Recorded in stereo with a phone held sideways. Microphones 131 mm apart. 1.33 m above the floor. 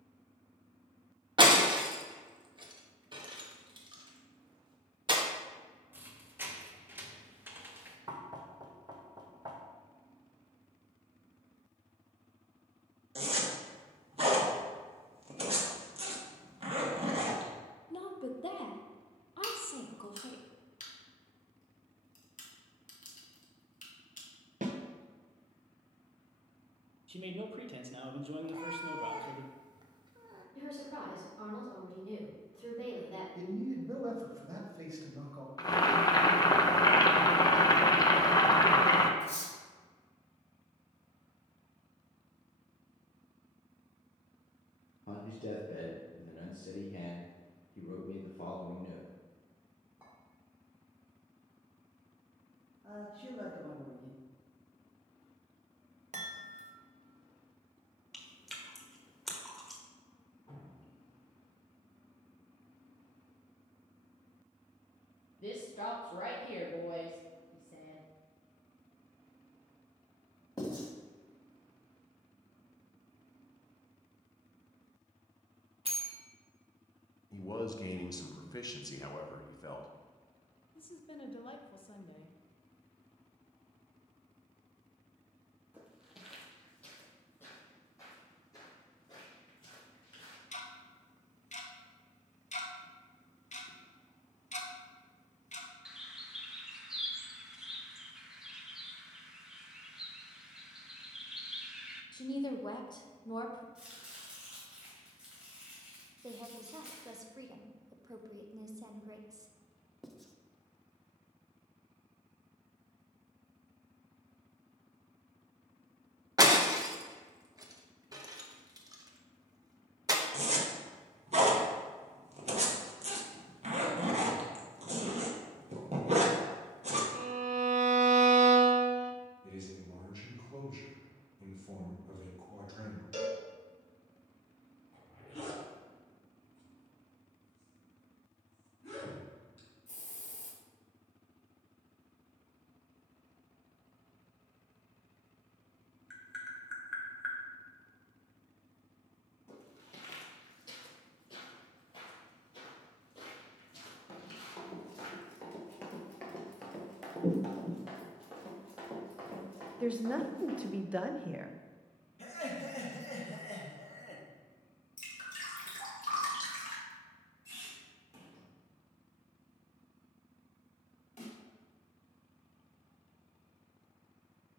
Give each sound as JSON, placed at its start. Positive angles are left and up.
{"t": 1.4, "sound": "breaking glass", "side_deg": -35, "distance_m": 0.8}
{"t": 5.9, "sound": "a squeak", "side_deg": -15, "distance_m": 0.8}
{"t": 8.1, "sound": "knocking", "side_deg": -30, "distance_m": 0.8}
{"t": 13.2, "sound": "a zipper", "side_deg": -50, "distance_m": 1.0}
{"t": 17.9, "sound": "a woman speaking", "side_deg": 45, "distance_m": 0.7}
{"t": 19.4, "sound": "a crack", "side_deg": 80, "distance_m": 1.1}
{"t": 24.6, "sound": "a snare drum", "side_deg": -75, "distance_m": 0.7}
{"t": 27.1, "sound": "a man speaking", "side_deg": -45, "distance_m": 0.7}
{"t": 28.4, "sound": "a cat meowing", "side_deg": -35, "distance_m": 0.5}
{"t": 30.6, "sound": "a woman speaking", "side_deg": 45, "distance_m": 2.5}
{"t": 33.4, "sound": "a man speaking", "side_deg": -25, "distance_m": 1.2}
{"t": 35.6, "sound": "boiling", "side_deg": 30, "distance_m": 0.5}
{"t": 39.2, "sound": "cutlery clinking", "side_deg": 50, "distance_m": 2.5}
{"t": 45.1, "sound": "a man speaking", "side_deg": 85, "distance_m": 0.9}
{"t": 50.0, "sound": "a clink", "side_deg": -15, "distance_m": 2.5}
{"t": 52.8, "sound": "a man speaking", "side_deg": -15, "distance_m": 1.6}
{"t": 56.1, "sound": "a chime", "side_deg": -65, "distance_m": 0.6}
{"t": 58.1, "sound": "chewing", "side_deg": 0, "distance_m": 1.1}
{"t": 60.5, "sound": "dripping", "side_deg": 40, "distance_m": 2.5}
{"t": 65.4, "sound": "a woman speaking", "side_deg": 75, "distance_m": 0.9}
{"t": 70.6, "sound": "writing", "side_deg": 30, "distance_m": 1.6}
{"t": 75.8, "sound": "a bell", "side_deg": -50, "distance_m": 1.0}
{"t": 77.3, "sound": "a man speaking", "side_deg": 30, "distance_m": 0.7}
{"t": 80.8, "sound": "a woman speaking", "side_deg": 45, "distance_m": 0.6}
{"t": 85.7, "sound": "footsteps", "side_deg": -10, "distance_m": 1.4}
{"t": 90.5, "sound": "ticking", "side_deg": 65, "distance_m": 0.7}
{"t": 95.8, "sound": "a bird", "side_deg": -5, "distance_m": 0.7}
{"t": 102.1, "sound": "a woman speaking", "side_deg": 35, "distance_m": 0.7}
{"t": 103.8, "sound": "chopping", "side_deg": -5, "distance_m": 2.0}
{"t": 106.2, "sound": "a woman speaking", "side_deg": -25, "distance_m": 0.7}
{"t": 110.0, "sound": "writing", "side_deg": 0, "distance_m": 0.6}
{"t": 116.4, "sound": "breaking glass", "side_deg": -30, "distance_m": 0.7}
{"t": 120.3, "sound": "a zipper", "side_deg": -55, "distance_m": 0.9}
{"t": 127.1, "sound": "a violin", "side_deg": -65, "distance_m": 0.7}
{"t": 129.4, "sound": "a man speaking", "side_deg": -30, "distance_m": 2.0}
{"t": 133.1, "sound": "a cowbell", "side_deg": -70, "distance_m": 1.6}
{"t": 134.9, "sound": "a zipper", "side_deg": 55, "distance_m": 2.5}
{"t": 139.9, "sound": "a hiss", "side_deg": 65, "distance_m": 1.0}
{"t": 146.1, "sound": "tapping", "side_deg": 0, "distance_m": 1.2}
{"t": 149.5, "sound": "footsteps", "side_deg": 20, "distance_m": 1.8}
{"t": 154.1, "sound": "running footsteps", "side_deg": 20, "distance_m": 1.9}
{"t": 159.8, "sound": "a woman speaking", "side_deg": -10, "distance_m": 0.5}
{"t": 162.2, "sound": "laughter", "side_deg": 55, "distance_m": 1.3}
{"t": 165.0, "sound": "dripping", "side_deg": 85, "distance_m": 1.8}
{"t": 167.4, "sound": "a squeak", "side_deg": -25, "distance_m": 2.0}
{"t": 171.2, "sound": "a snare drum", "side_deg": 65, "distance_m": 1.8}